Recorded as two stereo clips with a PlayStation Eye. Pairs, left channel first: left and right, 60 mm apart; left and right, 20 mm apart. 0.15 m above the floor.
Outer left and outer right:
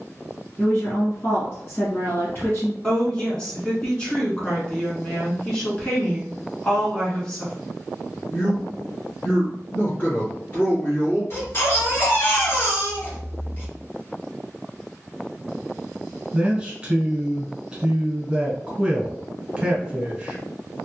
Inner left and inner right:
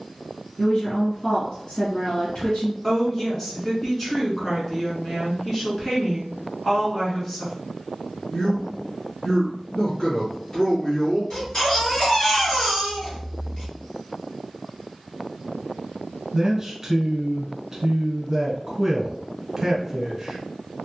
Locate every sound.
0.6 s a woman speaking: 40° left (ahead or behind), 1.6 m
2.8 s a woman speaking: 15° left (ahead or behind), 1.5 m
8.3 s a man speaking: 35° left (ahead or behind), 1.7 m
11.3 s a baby crying: 45° left (ahead or behind), 2.0 m
16.3 s a man speaking: 15° right (ahead or behind), 1.2 m